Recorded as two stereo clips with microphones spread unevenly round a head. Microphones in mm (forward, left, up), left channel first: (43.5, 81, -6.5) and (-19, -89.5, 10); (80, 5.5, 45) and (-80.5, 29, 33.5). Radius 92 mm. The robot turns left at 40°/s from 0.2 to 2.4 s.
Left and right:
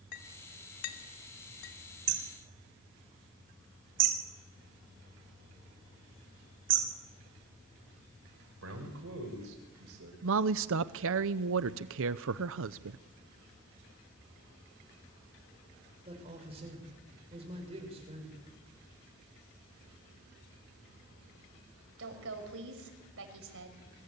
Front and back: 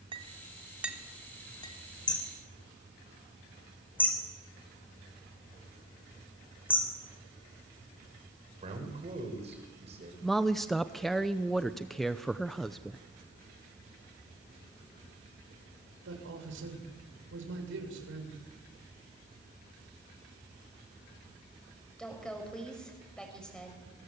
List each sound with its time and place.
0.1 s a clink: 110° left, 2.5 m; by 1.8 s 50° left, 2.5 m
2.1 s hammering: 75° right, 4 m; by 6.9 s 90° right, 4 m
8.6 s a man speaking: 130° right, 6 m
10.2 s a woman speaking: 95° right, 0.7 m
16.1 s a man speaking: 170° right, 7 m
22.0 s a woman speaking: 95° right, 6.5 m